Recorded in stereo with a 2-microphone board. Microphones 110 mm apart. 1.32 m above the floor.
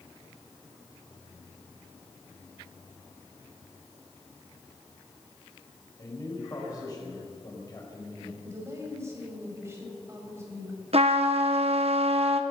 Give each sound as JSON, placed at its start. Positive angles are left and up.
{"t": 6.0, "sound": "a man speaking", "side_deg": 35, "distance_m": 5.5}
{"t": 8.4, "sound": "a woman speaking", "side_deg": -25, "distance_m": 7.5}
{"t": 10.9, "sound": "a trumpet", "side_deg": -65, "distance_m": 1.1}